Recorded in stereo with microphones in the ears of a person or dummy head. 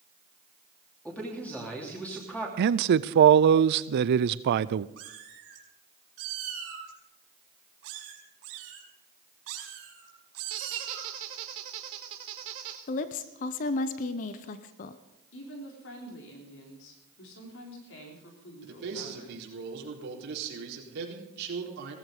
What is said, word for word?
Hence it follows that it is by the The lips also must be made flexible. Even the friendly Indians, who sometimes came for food The or bases of powder. these rolls were bolted a series of heavy, chilled iron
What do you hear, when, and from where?
1.1 s a man speaking: 5° left (ahead or behind), 3 m
2.6 s a man speaking: 55° right (ahead or behind), 0.5 m
5.0 s a cat meowing: 75° right (ahead or behind), 4.5 m
10.5 s a squeak: 30° right (ahead or behind), 1.1 m
12.9 s a woman speaking: 45° left (ahead or behind), 0.8 m
15.3 s a woman speaking: 75° left (ahead or behind), 3.5 m
18.6 s a man speaking: 60° right (ahead or behind), 4 m